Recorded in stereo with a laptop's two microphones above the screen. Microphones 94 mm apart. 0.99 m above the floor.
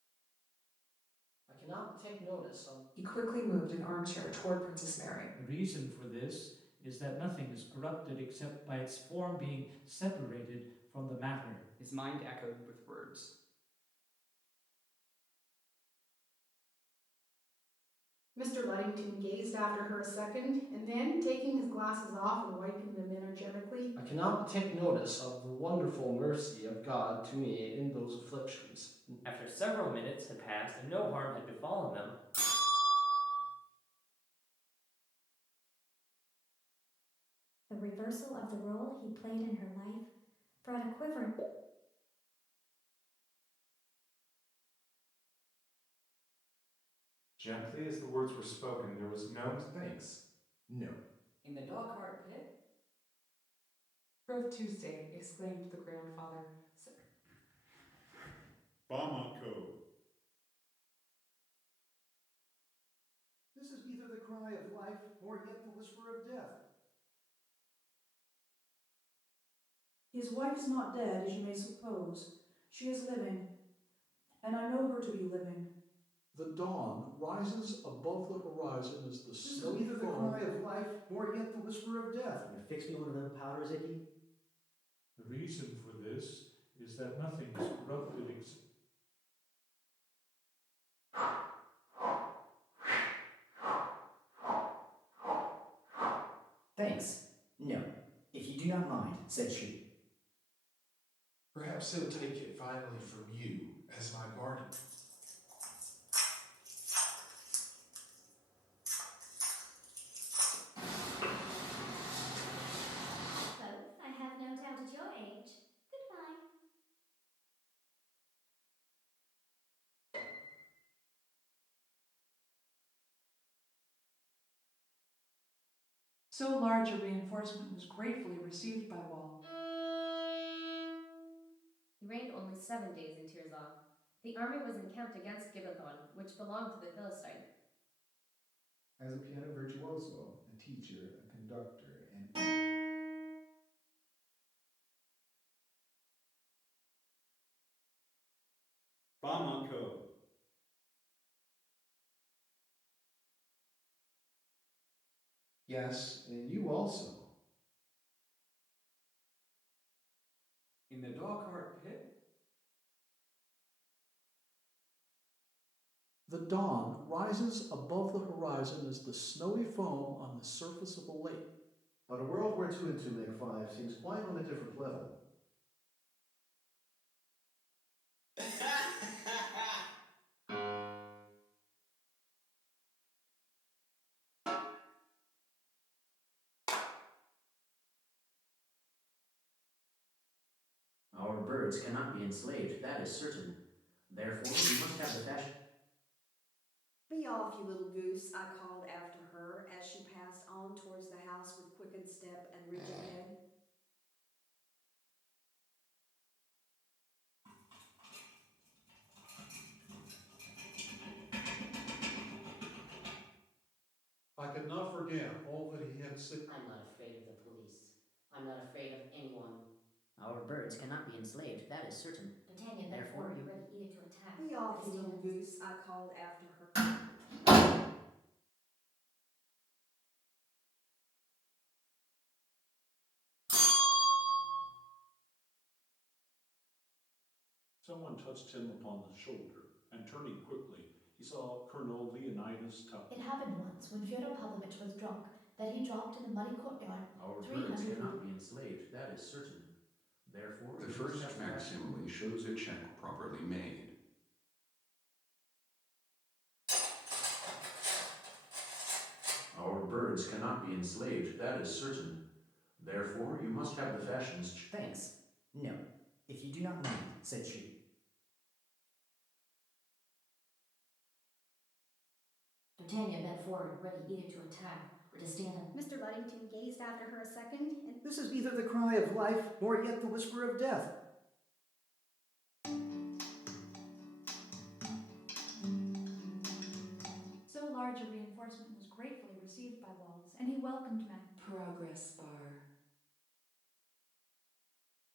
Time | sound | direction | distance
1.5 | a man speaking | 55° right (ahead or behind) | 1.8 m
3.0 | a woman speaking | 50° left (ahead or behind) | 1.0 m
5.4 | a man speaking | 5° right (ahead or behind) | 1.2 m
11.8 | a man speaking | 15° right (ahead or behind) | 0.7 m
18.4 | a woman speaking | 40° right (ahead or behind) | 1.0 m
24.0 | a man speaking | 20° right (ahead or behind) | 1.2 m
29.2 | a man speaking | 15° left (ahead or behind) | 0.7 m
32.3 | a bell | 25° left (ahead or behind) | 0.9 m
37.7 | a woman speaking | 40° left (ahead or behind) | 0.9 m
41.4 | a pop | 35° left (ahead or behind) | 0.9 m
47.4 | a man speaking | 50° left (ahead or behind) | 1.1 m
49.7 | a man speaking | 25° right (ahead or behind) | 0.7 m
51.4 | a man speaking | 60° right (ahead or behind) | 1.9 m
54.3 | a woman speaking | 30° left (ahead or behind) | 1.3 m
57.0 | a crack | 30° right (ahead or behind) | 0.7 m
58.9 | a man speaking | centre (ahead or behind) | 0.7 m
63.5 | a man speaking | 45° right (ahead or behind) | 1.5 m
70.1 | a woman speaking | 75° right (ahead or behind) | 1.5 m
76.3 | a man speaking | 35° right (ahead or behind) | 1.3 m
79.4 | a man speaking | 20° right (ahead or behind) | 0.8 m
82.4 | a man speaking | 45° left (ahead or behind) | 0.9 m
85.2 | a man speaking | 40° left (ahead or behind) | 1.0 m
87.5 | a sliding door | 60° right (ahead or behind) | 1.4 m
91.1 | a whoosh | 70° right (ahead or behind) | 1.6 m
96.8 | a man speaking | 75° right (ahead or behind) | 1.6 m
101.5 | a man speaking | 55° left (ahead or behind) | 0.9 m
104.7 | tearing paper | 40° right (ahead or behind) | 0.6 m
110.8 | footsteps | 45° right (ahead or behind) | 1.3 m
113.6 | a woman speaking | 65° right (ahead or behind) | 1.2 m
120.1 | a piano | 60° left (ahead or behind) | 0.8 m
126.3 | a woman speaking | 10° left (ahead or behind) | 0.9 m
129.4 | a violin | 75° right (ahead or behind) | 1.8 m
132.0 | a woman speaking | 20° left (ahead or behind) | 1.3 m
139.0 | a man speaking | 30° right (ahead or behind) | 1.3 m
142.3 | a guitar | 75° right (ahead or behind) | 1.5 m
149.2 | a man speaking | 30° left (ahead or behind) | 0.8 m
155.7 | a man speaking | 20° left (ahead or behind) | 1.3 m
160.9 | a man speaking | 15° left (ahead or behind) | 0.7 m
166.3 | a man speaking | 35° right (ahead or behind) | 0.6 m
172.1 | a man speaking | 55° right (ahead or behind) | 1.3 m
178.4 | laughter | 50° right (ahead or behind) | 0.7 m
180.5 | a piano | 55° right (ahead or behind) | 1.5 m
184.5 | a snare drum | 10° right (ahead or behind) | 1.0 m
186.7 | a clap | 40° left (ahead or behind) | 0.7 m
191.1 | a man speaking | 75° right (ahead or behind) | 1.8 m
194.4 | a splash | 45° right (ahead or behind) | 1.2 m
197.1 | a woman speaking | 15° left (ahead or behind) | 0.9 m
202.7 | a squeak | 10° right (ahead or behind) | 0.6 m
207.4 | a rattle | 60° right (ahead or behind) | 1.9 m
214.4 | a man speaking | 15° left (ahead or behind) | 1.1 m
216.5 | a woman speaking | 65° right (ahead or behind) | 1.6 m
220.2 | a man speaking | 45° left (ahead or behind) | 0.5 m
222.5 | a woman speaking | 35° right (ahead or behind) | 1.1 m
224.4 | a woman speaking | 30° right (ahead or behind) | 1.4 m
226.8 | a door slam | 80° right | 1.7 m
233.5 | a bell | 50° right (ahead or behind) | 1.2 m
237.8 | a man speaking | 35° left (ahead or behind) | 1.2 m
243.1 | a woman speaking | 50° right (ahead or behind) | 1.5 m
247.1 | a man speaking | 45° right (ahead or behind) | 0.6 m
250.8 | a man speaking | 5° left (ahead or behind) | 0.6 m
256.7 | cutlery clinking | 50° right (ahead or behind) | 1.2 m
259.5 | a man speaking | 55° right (ahead or behind) | 1.1 m
264.7 | a man speaking | 30° right (ahead or behind) | 0.6 m
266.8 | snoring | 55° right (ahead or behind) | 1.6 m
272.8 | a woman speaking | 45° right (ahead or behind) | 1.6 m
275.7 | a woman speaking | 40° left (ahead or behind) | 0.6 m
278.0 | a man speaking | 20° right (ahead or behind) | 0.6 m
282.6 | a guitar | 20° left (ahead or behind) | 0.5 m
287.5 | a woman speaking | 15° left (ahead or behind) | 0.6 m
291.4 | a woman speaking | 70° right (ahead or behind) | 1.0 m